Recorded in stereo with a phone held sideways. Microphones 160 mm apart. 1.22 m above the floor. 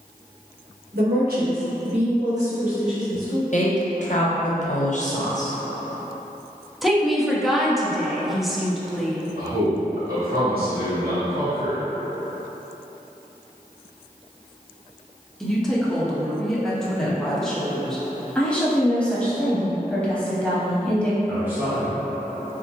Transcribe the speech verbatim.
The merchants, being both superstitious and sweet, ate trout with Polish sauce. Take me for guide today, he seemed to plead. Oh, a promise that you'll not conquer. You take hold of Maria Antoinette by the shoulders. I shall do no such thing, protested Dowling, indignant. I'm sorry.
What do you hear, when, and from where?
0.9 s a woman speaking: 90° right, 1.3 m; by 3.4 s 5° left (ahead or behind), 1.9 m
3.5 s a woman speaking: 50° left (ahead or behind), 0.7 m
6.8 s a woman speaking: centre (ahead or behind), 0.5 m
9.4 s a man speaking: 75° right (ahead or behind), 1.1 m
15.4 s a woman speaking: 5° left (ahead or behind), 0.7 m
18.4 s a woman speaking: 10° left (ahead or behind), 0.7 m
21.3 s a man speaking: 15° right (ahead or behind), 1.4 m